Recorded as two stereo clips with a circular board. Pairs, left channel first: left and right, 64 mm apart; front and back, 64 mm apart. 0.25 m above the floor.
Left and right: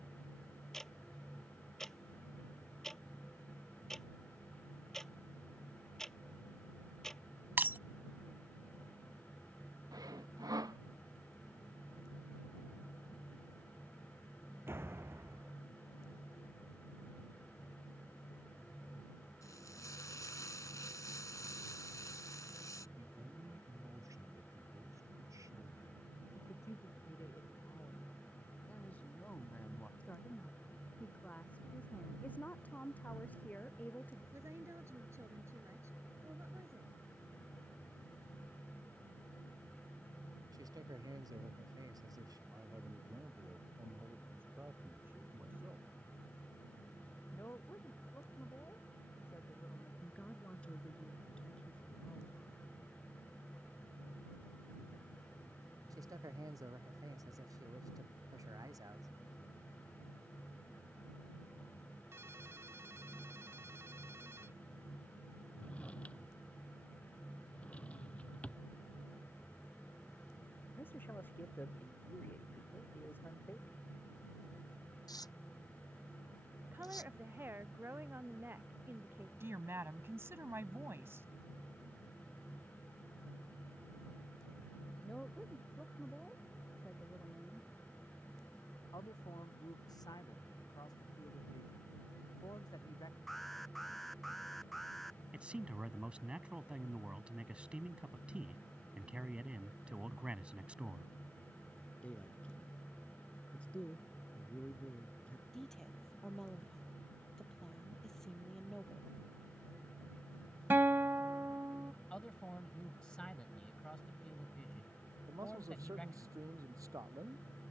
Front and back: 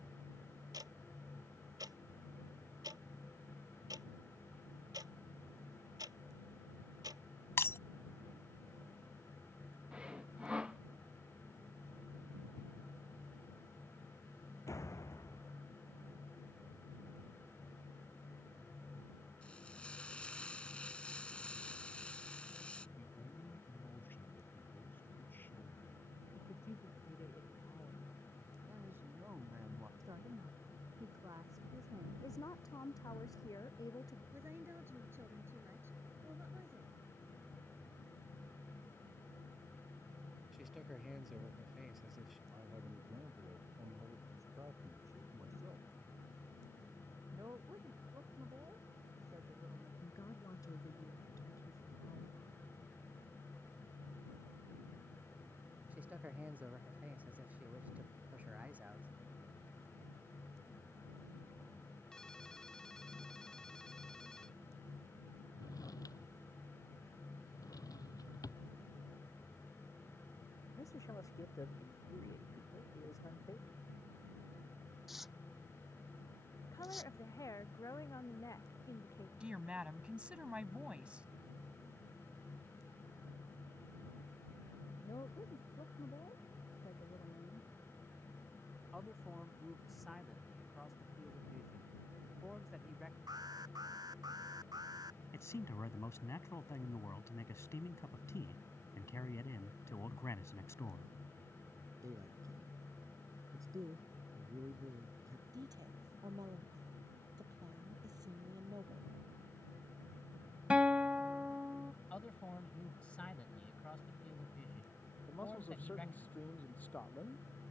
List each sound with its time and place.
0.7 s ticking: 175° left
7.6 s breaking glass: 40° right
9.9 s sawing: 105° right
14.7 s a door slam: 40° right
19.4 s frying: 70° left
23.0 s a man speaking: 60° right
26.4 s a woman speaking: 50° left
28.7 s a man speaking: 145° left
30.0 s a woman speaking: 160° left
32.2 s a woman speaking: 25° left
34.3 s a woman speaking: 130° right
40.5 s a man speaking: 90° right
42.5 s a man speaking: 145° right
47.3 s a woman speaking: 145° left
50.0 s a woman speaking: 20° left
55.9 s a man speaking: 115° right
62.1 s a ringtone: 75° right
65.6 s a drawer: 20° left
70.8 s a man speaking: 35° left
75.1 s tearing paper: 95° left
76.7 s a woman speaking: 35° right
79.4 s a woman speaking: 115° right
85.0 s a woman speaking: 5° left
88.9 s a man speaking: 90° left
93.3 s an alarm: straight behind
95.3 s a man speaking: 25° right
102.0 s a man speaking: 160° left
105.5 s a woman speaking: 175° left
110.7 s a guitar: 120° right
112.1 s a man speaking: 35° left
115.3 s a man speaking: 65° right